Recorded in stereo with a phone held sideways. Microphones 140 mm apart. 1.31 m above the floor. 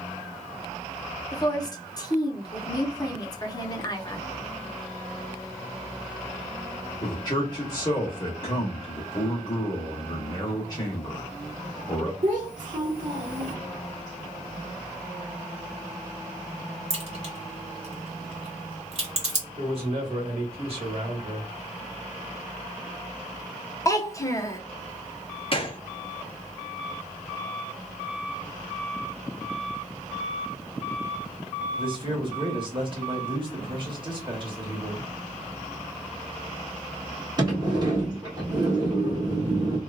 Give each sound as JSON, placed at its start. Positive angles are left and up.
{"t": 1.3, "sound": "a woman speaking", "side_deg": 30, "distance_m": 0.8}
{"t": 7.0, "sound": "a man speaking", "side_deg": 35, "distance_m": 0.9}
{"t": 12.2, "sound": "a child speaking", "side_deg": -50, "distance_m": 0.8}
{"t": 16.9, "sound": "a crack", "side_deg": -45, "distance_m": 1.5}
{"t": 19.6, "sound": "a man speaking", "side_deg": -45, "distance_m": 1.4}
{"t": 23.9, "sound": "a child speaking", "side_deg": 20, "distance_m": 0.6}
{"t": 25.5, "sound": "a gunshot", "side_deg": 40, "distance_m": 0.5}
{"t": 31.8, "sound": "a man speaking", "side_deg": -35, "distance_m": 1.2}
{"t": 37.4, "sound": "a sliding door", "side_deg": -30, "distance_m": 1.1}